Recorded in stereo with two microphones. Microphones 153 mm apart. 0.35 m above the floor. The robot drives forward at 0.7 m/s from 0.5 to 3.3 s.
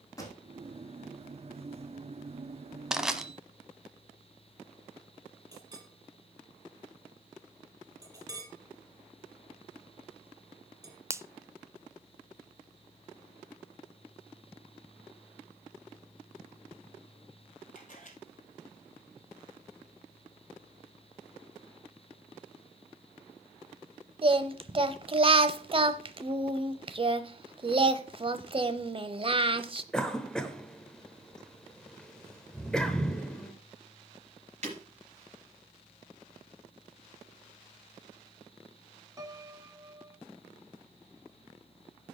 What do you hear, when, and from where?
0.2 s a pop: 20° left (ahead or behind), 3 m
2.9 s crushing: 5° right (ahead or behind), 0.9 m
5.5 s a clink: 25° right (ahead or behind), 5.5 m
11.1 s a finger snap: 20° right (ahead or behind), 0.6 m
17.8 s a camera shutter: 55° left (ahead or behind), 2.5 m
24.2 s singing: 35° right (ahead or behind), 0.8 m
29.9 s a cough: 5° left (ahead or behind), 0.9 m
34.6 s breaking glass: 50° right (ahead or behind), 4 m
39.2 s a piano: 20° right (ahead or behind), 1.0 m